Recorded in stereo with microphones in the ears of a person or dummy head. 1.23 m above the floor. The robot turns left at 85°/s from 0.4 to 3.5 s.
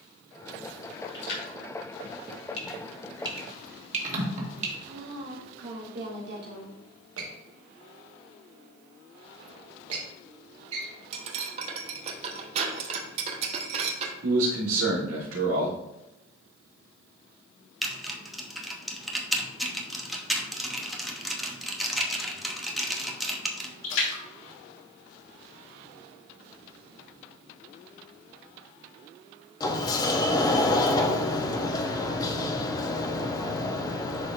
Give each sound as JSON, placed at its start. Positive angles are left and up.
{"t": 1.1, "sound": "a splash", "side_deg": 75, "distance_m": 3.0}
{"t": 2.6, "sound": "dripping", "side_deg": 40, "distance_m": 2.0}
{"t": 4.9, "sound": "a woman speaking", "side_deg": -60, "distance_m": 1.6}
{"t": 7.2, "sound": "a squeak", "side_deg": -85, "distance_m": 1.6}
{"t": 11.1, "sound": "cutlery clinking", "side_deg": -35, "distance_m": 0.9}
{"t": 14.2, "sound": "a man speaking", "side_deg": -85, "distance_m": 2.5}
{"t": 17.8, "sound": "typing on a keyboard", "side_deg": 0, "distance_m": 0.8}
{"t": 23.8, "sound": "a splash", "side_deg": 80, "distance_m": 2.5}
{"t": 29.6, "sound": "a sliding door", "side_deg": 20, "distance_m": 0.8}